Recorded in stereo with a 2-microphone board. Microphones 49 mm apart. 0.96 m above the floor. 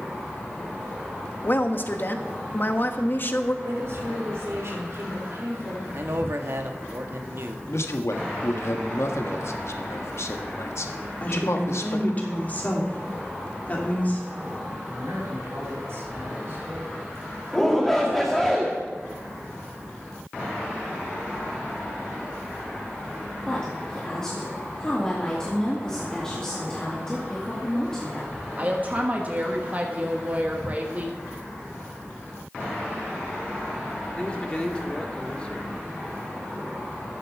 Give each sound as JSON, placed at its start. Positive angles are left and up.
{"t": 1.4, "sound": "a woman speaking", "side_deg": 45, "distance_m": 1.3}
{"t": 3.6, "sound": "a woman speaking", "side_deg": -65, "distance_m": 3.5}
{"t": 5.9, "sound": "a man speaking", "side_deg": -60, "distance_m": 1.5}
{"t": 7.7, "sound": "a man speaking", "side_deg": 70, "distance_m": 1.5}
{"t": 11.2, "sound": "a woman speaking", "side_deg": 35, "distance_m": 3.0}
{"t": 14.9, "sound": "a man speaking", "side_deg": -65, "distance_m": 6.5}
{"t": 17.5, "sound": "a shout", "side_deg": 5, "distance_m": 1.5}
{"t": 23.4, "sound": "a woman speaking", "side_deg": 15, "distance_m": 2.0}
{"t": 28.6, "sound": "a woman speaking", "side_deg": -35, "distance_m": 1.4}
{"t": 34.1, "sound": "a man speaking", "side_deg": 25, "distance_m": 1.9}